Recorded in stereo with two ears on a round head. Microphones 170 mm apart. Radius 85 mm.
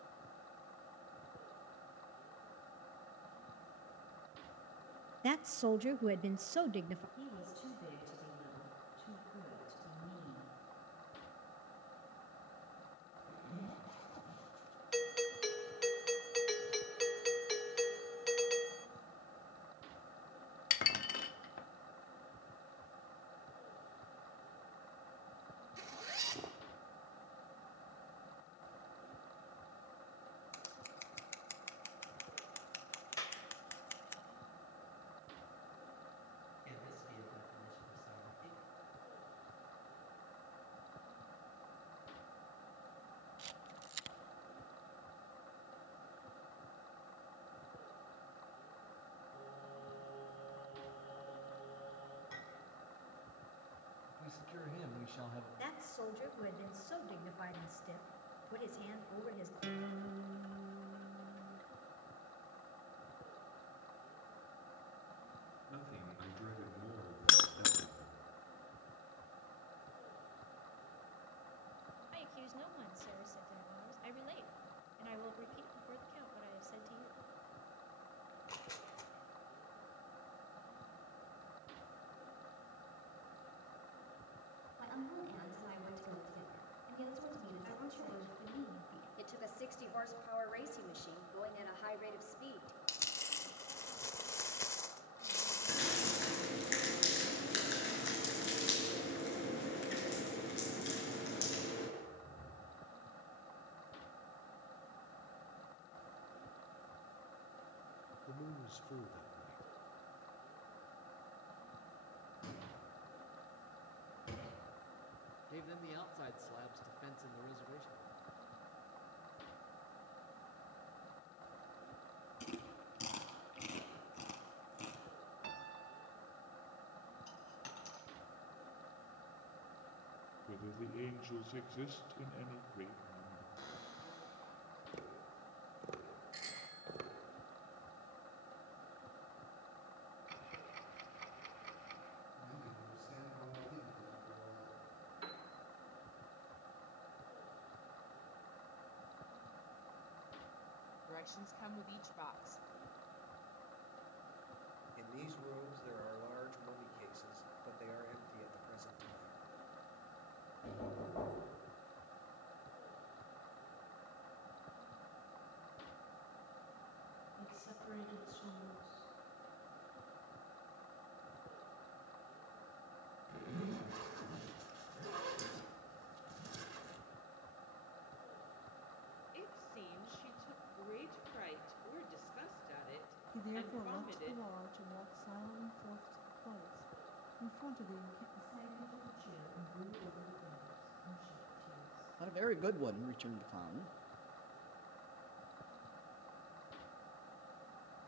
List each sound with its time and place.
5.2 s a woman speaking: 40° right (ahead or behind), 0.5 m
7.2 s a woman speaking: 70° left (ahead or behind), 7.5 m
13.3 s a zipper: 30° left (ahead or behind), 1.0 m
14.9 s a doorbell: centre (ahead or behind), 0.9 m
20.7 s dishes clattering: 50° left (ahead or behind), 0.7 m
25.8 s a zipper: 20° right (ahead or behind), 1.6 m
30.5 s scissors: 15° left (ahead or behind), 0.7 m
33.2 s a clap: 20° left (ahead or behind), 2.5 m
36.6 s a man speaking: 55° left (ahead or behind), 8 m
43.4 s a camera shutter: 65° right (ahead or behind), 0.6 m
49.3 s singing: 40° left (ahead or behind), 7.5 m
52.3 s a clink: 80° left, 3 m
54.1 s a man speaking: 5° left (ahead or behind), 4 m
55.6 s a woman speaking: 65° left (ahead or behind), 3 m
59.6 s a guitar: 65° right (ahead or behind), 1.6 m
65.7 s a man speaking: 35° right (ahead or behind), 7.5 m
67.2 s breaking glass: 75° left (ahead or behind), 0.5 m
72.1 s a woman speaking: 40° right (ahead or behind), 1.5 m
78.3 s tearing paper: 20° left (ahead or behind), 1.6 m
84.8 s a woman speaking: 70° right (ahead or behind), 2.5 m
87.6 s a woman speaking: 75° left (ahead or behind), 5 m
89.2 s a woman speaking: 55° left (ahead or behind), 2.5 m
92.9 s a dropped coin: 15° left (ahead or behind), 0.7 m
95.7 s dripping: 65° left (ahead or behind), 5.5 m
102.0 s a whoosh: 45° left (ahead or behind), 5.5 m
108.3 s a man speaking: 65° left (ahead or behind), 1.7 m
112.4 s a door slam: 25° left (ahead or behind), 6.5 m
115.5 s a man speaking: 65° left (ahead or behind), 1.9 m
122.4 s chewing: 45° left (ahead or behind), 2.5 m
125.4 s a piano: 60° right (ahead or behind), 0.8 m
127.3 s a dropped coin: 85° left, 3 m
130.5 s a man speaking: 45° left (ahead or behind), 1.8 m
133.6 s a cupboard door: 20° left (ahead or behind), 3.5 m
134.9 s tapping: 45° right (ahead or behind), 1.9 m
136.3 s a bicycle bell: 20° right (ahead or behind), 9.5 m
140.3 s ticking: 60° right (ahead or behind), 4 m
142.4 s a man speaking: 5° right (ahead or behind), 9.5 m
145.2 s a piano: 30° right (ahead or behind), 3 m
151.1 s a woman speaking: 15° left (ahead or behind), 1.1 m
155.0 s a man speaking: 50° right (ahead or behind), 2.5 m
160.6 s knocking: 35° left (ahead or behind), 3 m
167.4 s a woman speaking: 80° left, 6 m
173.3 s a zipper: 65° right (ahead or behind), 3 m
179.3 s a woman speaking: 45° left (ahead or behind), 2.5 m
183.3 s a woman speaking: 20° left (ahead or behind), 1.6 m
188.3 s a woman speaking: 20° right (ahead or behind), 7 m
192.2 s a man speaking: 30° right (ahead or behind), 0.8 m